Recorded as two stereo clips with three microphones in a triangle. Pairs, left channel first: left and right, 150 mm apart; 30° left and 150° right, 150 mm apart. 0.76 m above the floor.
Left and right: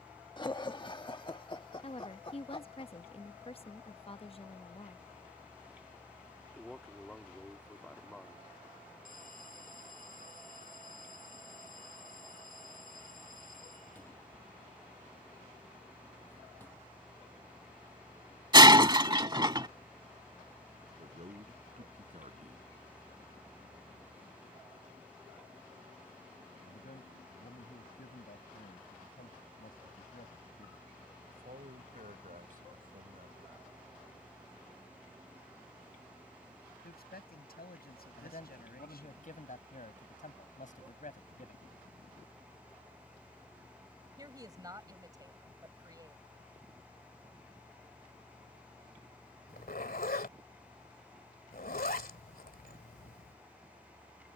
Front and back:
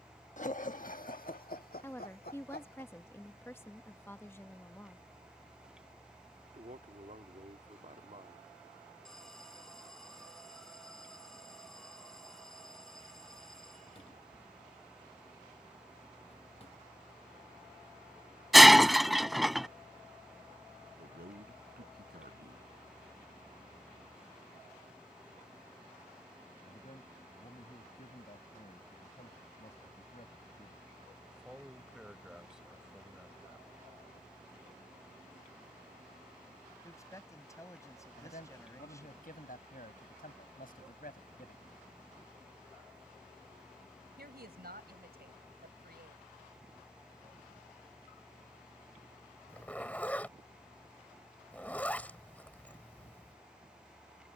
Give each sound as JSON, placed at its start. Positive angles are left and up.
{"t": 0.4, "sound": "laughter", "azimuth_deg": 40}
{"t": 1.8, "sound": "a woman speaking", "azimuth_deg": 95}
{"t": 6.5, "sound": "a man speaking", "azimuth_deg": 180}
{"t": 9.1, "sound": "an alarm", "azimuth_deg": 115}
{"t": 13.9, "sound": "a cupboard door", "azimuth_deg": 25}
{"t": 18.5, "sound": "breaking glass", "azimuth_deg": -60}
{"t": 21.0, "sound": "a man speaking", "azimuth_deg": -135}
{"t": 26.7, "sound": "a man speaking", "azimuth_deg": 75}
{"t": 31.3, "sound": "a man speaking", "azimuth_deg": -65}
{"t": 36.8, "sound": "a man speaking", "azimuth_deg": 100}
{"t": 38.2, "sound": "a man speaking", "azimuth_deg": 55}
{"t": 44.2, "sound": "a woman speaking", "azimuth_deg": -155}
{"t": 49.5, "sound": "a zipper", "azimuth_deg": 110}